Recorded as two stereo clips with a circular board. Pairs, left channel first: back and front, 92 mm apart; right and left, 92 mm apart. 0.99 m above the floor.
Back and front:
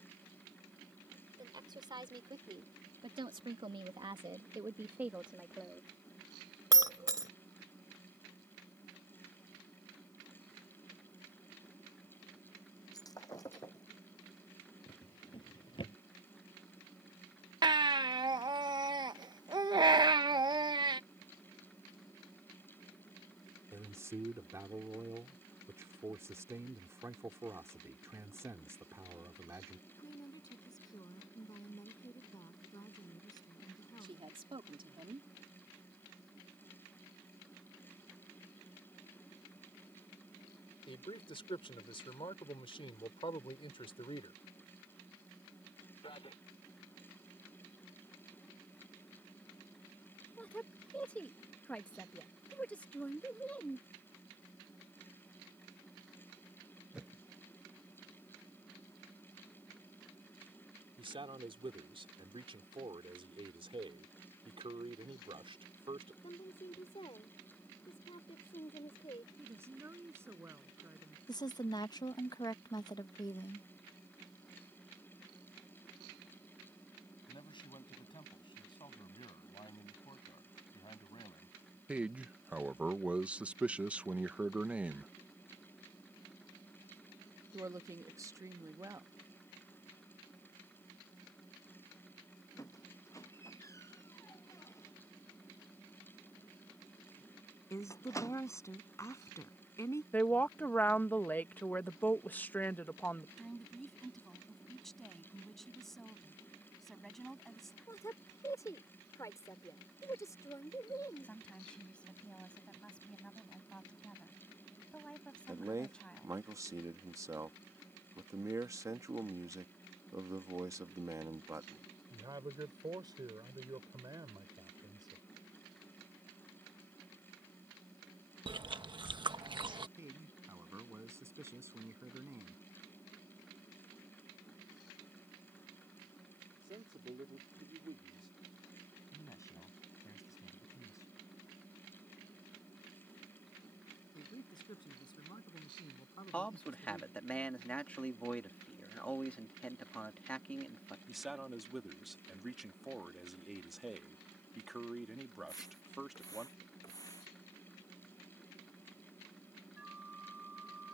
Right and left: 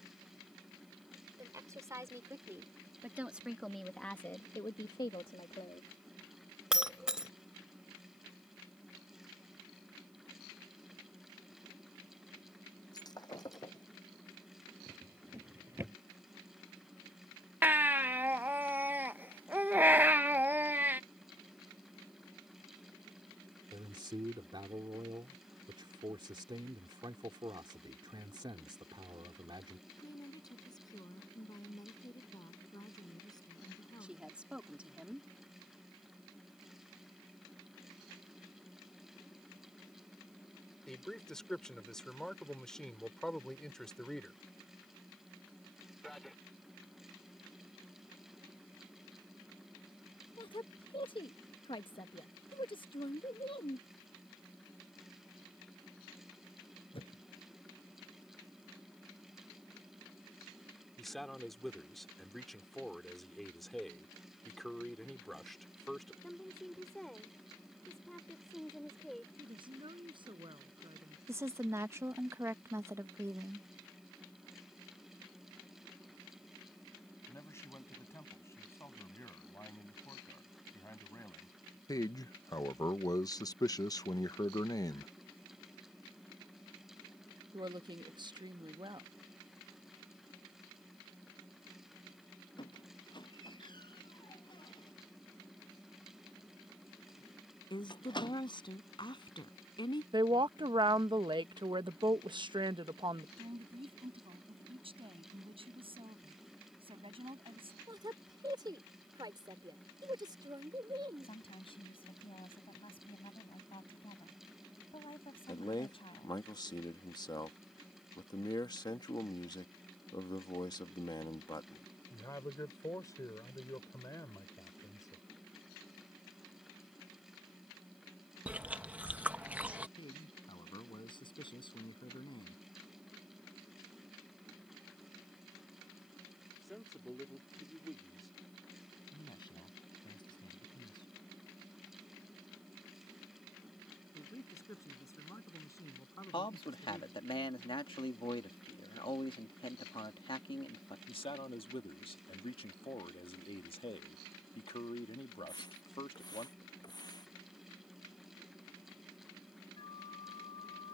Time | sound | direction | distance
1.4 | a woman speaking | 35° left | ?
6.7 | breaking glass | 10° left | ?
12.9 | breaking glass | 135° right | ?
14.9 | a drawer | 150° left | ?
17.6 | a baby crying | 25° left | ?
23.7 | a man speaking | 60° left | ?
29.9 | a woman speaking | 135° right | ?
34.0 | a woman speaking | 10° left | ?
40.9 | a man speaking | 175° right | ?
46.0 | a man speaking | straight behind | ?
50.4 | a woman speaking | 105° right | ?
56.9 | a whoosh | 80° right | ?
61.0 | a man speaking | 5° right | ?
66.2 | a woman speaking | 175° right | ?
69.4 | a woman speaking | 65° left | ?
71.3 | a woman speaking | 145° left | ?
77.3 | a man speaking | 150° right | ?
81.9 | a man speaking | 70° right | ?
87.5 | a woman speaking | 55° left | ?
92.6 | a squeak | 125° right | ?
97.7 | a woman speaking | 125° right | ?
100.1 | a woman speaking | 110° left | ?
103.4 | a woman speaking | 95° left | ?
107.9 | a woman speaking | 125° left | ?
111.2 | a woman speaking | 100° right | ?
115.5 | a man speaking | 50° right | ?
122.1 | a man speaking | 40° right | ?
128.5 | chewing | 15° left | ?
130.0 | a man speaking | 60° right | ?
136.6 | a man speaking | straight ahead | ?
139.1 | a man speaking | 125° right | ?
144.1 | a man speaking | 145° right | ?
146.3 | a man speaking | 105° right | ?
151.1 | a man speaking | 85° right | ?
155.5 | a splash | 130° right | ?
159.8 | a flute | 75° right | ?